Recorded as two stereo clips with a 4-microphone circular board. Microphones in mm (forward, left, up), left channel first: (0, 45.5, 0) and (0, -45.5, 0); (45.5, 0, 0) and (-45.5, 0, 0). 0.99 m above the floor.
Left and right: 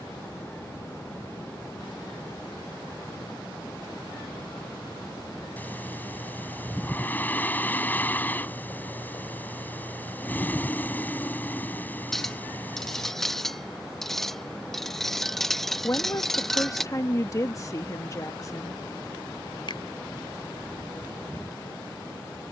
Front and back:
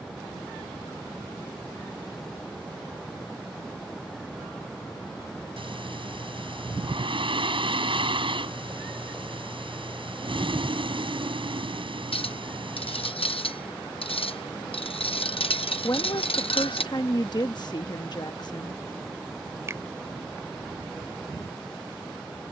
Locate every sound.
5.6 s breathing: 160° left
12.1 s a clink: 5° left
15.8 s a woman speaking: 40° left
19.7 s a finger snap: 120° left